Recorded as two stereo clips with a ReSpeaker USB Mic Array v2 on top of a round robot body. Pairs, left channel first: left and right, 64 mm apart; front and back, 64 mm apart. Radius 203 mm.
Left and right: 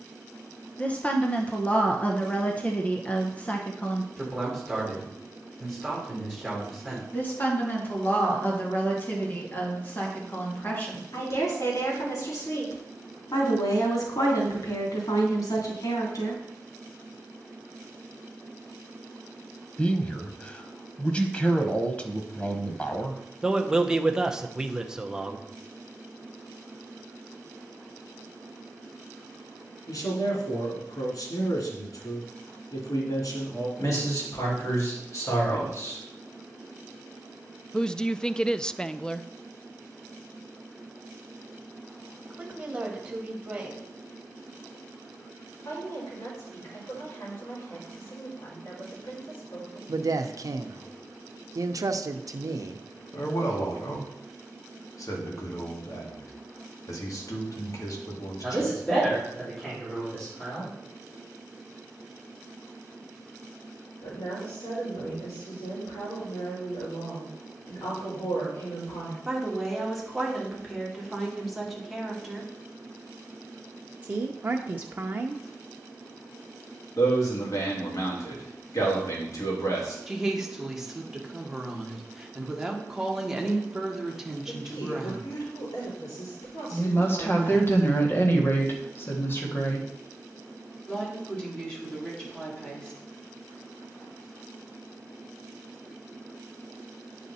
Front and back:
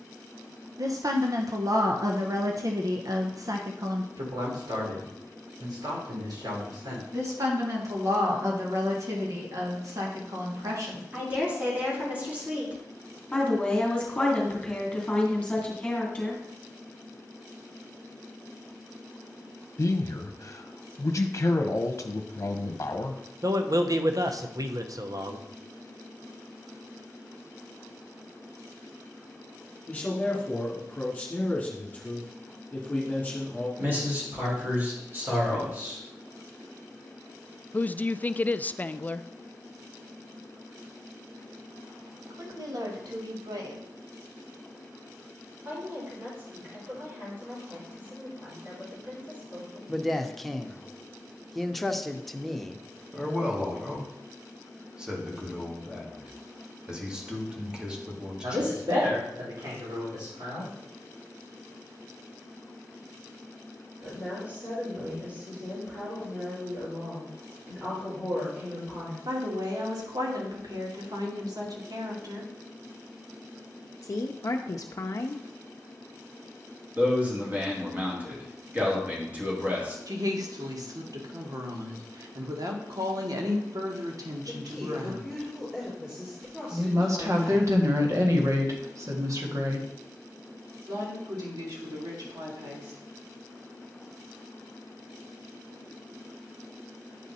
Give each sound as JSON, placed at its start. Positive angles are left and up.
{"t": 0.8, "sound": "a woman speaking", "azimuth_deg": 155, "distance_m": 0.9}
{"t": 4.2, "sound": "a man speaking", "azimuth_deg": 175, "distance_m": 3.5}
{"t": 7.1, "sound": "a woman speaking", "azimuth_deg": 150, "distance_m": 2.5}
{"t": 11.1, "sound": "a woman speaking", "azimuth_deg": 115, "distance_m": 4.0}
{"t": 13.3, "sound": "a woman speaking", "azimuth_deg": 75, "distance_m": 3.0}
{"t": 19.8, "sound": "a man speaking", "azimuth_deg": 25, "distance_m": 1.2}
{"t": 23.4, "sound": "a man speaking", "azimuth_deg": -170, "distance_m": 1.0}
{"t": 29.9, "sound": "a man speaking", "azimuth_deg": 70, "distance_m": 2.5}
{"t": 33.8, "sound": "a man speaking", "azimuth_deg": 120, "distance_m": 3.0}
{"t": 37.7, "sound": "a woman speaking", "azimuth_deg": 25, "distance_m": 0.6}
{"t": 42.2, "sound": "a woman speaking", "azimuth_deg": -165, "distance_m": 2.0}
{"t": 45.6, "sound": "a woman speaking", "azimuth_deg": 125, "distance_m": 4.5}
{"t": 49.9, "sound": "a man speaking", "azimuth_deg": -85, "distance_m": 0.9}
{"t": 53.1, "sound": "a man speaking", "azimuth_deg": 105, "distance_m": 2.0}
{"t": 58.4, "sound": "a man speaking", "azimuth_deg": 170, "distance_m": 3.0}
{"t": 64.0, "sound": "a woman speaking", "azimuth_deg": 120, "distance_m": 4.0}
{"t": 69.2, "sound": "a woman speaking", "azimuth_deg": 180, "distance_m": 2.5}
{"t": 74.0, "sound": "a woman speaking", "azimuth_deg": -30, "distance_m": 0.7}
{"t": 77.0, "sound": "a man speaking", "azimuth_deg": 115, "distance_m": 3.0}
{"t": 80.1, "sound": "a woman speaking", "azimuth_deg": -175, "distance_m": 1.8}
{"t": 84.5, "sound": "a woman speaking", "azimuth_deg": 100, "distance_m": 3.5}
{"t": 86.7, "sound": "a woman speaking", "azimuth_deg": 145, "distance_m": 1.6}
{"t": 90.8, "sound": "a woman speaking", "azimuth_deg": 165, "distance_m": 4.0}